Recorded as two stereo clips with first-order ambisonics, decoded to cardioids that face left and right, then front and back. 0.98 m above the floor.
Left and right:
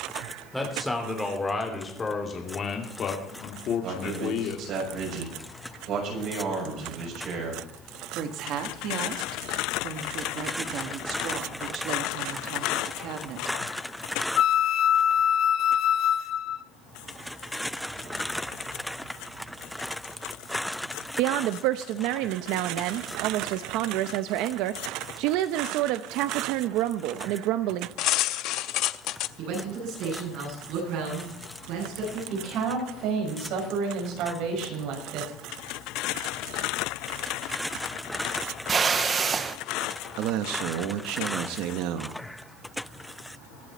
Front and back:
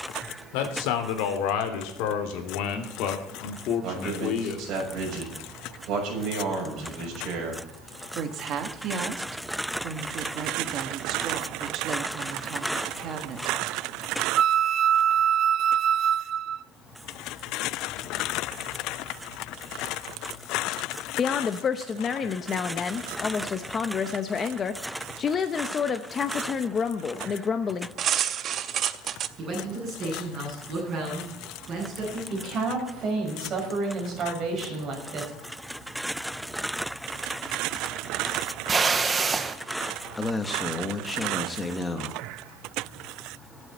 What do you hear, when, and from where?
0.5 s a man speaking: straight ahead, 3.5 m; by 4.7 s 50° left, 2.5 m
3.8 s a man speaking: 135° right, 6.5 m
8.2 s a woman speaking: 130° right, 1.6 m
14.4 s a flute: 135° left, 0.5 m
21.2 s a woman speaking: 65° right, 0.6 m
28.0 s cutlery clinking: 125° left, 0.6 m
29.4 s a man speaking: 120° right, 9 m
32.3 s a woman speaking: 120° right, 6 m
38.7 s a whoosh: 125° right, 0.7 m
40.2 s a man speaking: 80° right, 1.4 m